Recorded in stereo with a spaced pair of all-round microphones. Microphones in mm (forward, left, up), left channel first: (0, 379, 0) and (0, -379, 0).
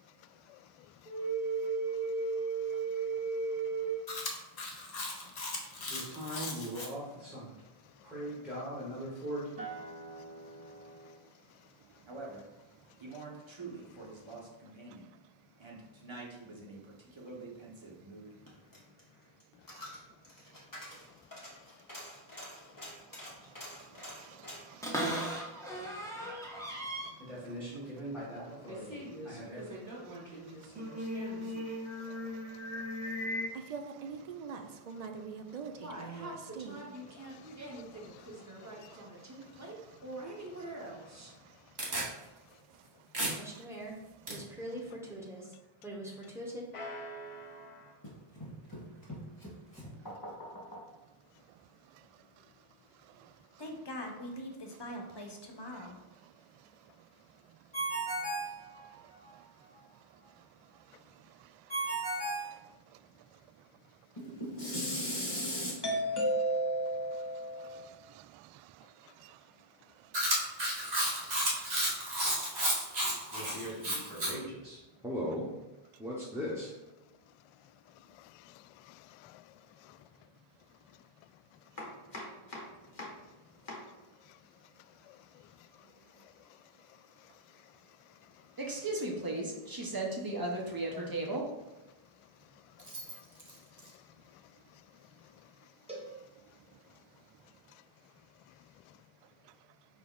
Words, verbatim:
It's time we were off the sun. Praise God, another forty. However, he mourned truly for his lost companion, and tonight he was in a particularly pensive mood. The definition given by that authority. I have every... I don't want you to understand. I feel that anything less will neither rehabilitate Why, nor esteem. Half the time you can't do anything, prisoner, right on the tin plate or anywhere else. Mister Mayor, it was purely fortuitous, but it was fortuitous. Thank God we leave this vile place tomorrow. Hello, what's this? Excuse me, please, she said to the other three at her table.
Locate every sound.
1.1 s a flute: 50° left (ahead or behind), 1.1 m
4.1 s chewing: 60° left (ahead or behind), 0.7 m
5.9 s a man speaking: centre (ahead or behind), 1.4 m
9.6 s a guitar: 55° right (ahead or behind), 0.8 m
12.1 s a man speaking: 40° right (ahead or behind), 0.9 m
18.5 s a dropped coin: 25° left (ahead or behind), 1.0 m
24.8 s a cupboard door: 5° left (ahead or behind), 0.6 m
27.2 s a man speaking: centre (ahead or behind), 1.6 m
28.7 s a woman speaking: 30° right (ahead or behind), 1.3 m
30.8 s singing: 40° right (ahead or behind), 1.5 m
33.5 s a woman speaking: 60° right (ahead or behind), 0.6 m
35.8 s a woman speaking: 25° right (ahead or behind), 0.7 m
41.8 s tearing paper: 35° right (ahead or behind), 1.1 m
43.4 s a woman speaking: 5° right (ahead or behind), 0.8 m
46.7 s a bell: 50° left (ahead or behind), 0.5 m
48.0 s running footsteps: 40° left (ahead or behind), 1.8 m; by 50.0 s 5° left (ahead or behind), 1.6 m
50.0 s knocking: 30° left (ahead or behind), 0.7 m
53.6 s a woman speaking: 35° left (ahead or behind), 0.6 m
57.7 s a ringtone: 10° left (ahead or behind), 1.0 m
64.2 s dishes clattering: 45° left (ahead or behind), 0.9 m
65.8 s a doorbell: 35° left (ahead or behind), 0.8 m
70.1 s chewing: 60° right (ahead or behind), 1.1 m
73.3 s a man speaking: 35° right (ahead or behind), 2.0 m
75.0 s a man speaking: 5° right (ahead or behind), 0.6 m
81.8 s chopping: 70° left (ahead or behind), 0.9 m
88.6 s a woman speaking: 30° right (ahead or behind), 0.6 m
92.8 s keys jangling: 25° right (ahead or behind), 0.7 m
95.9 s a cowbell: 10° right (ahead or behind), 0.7 m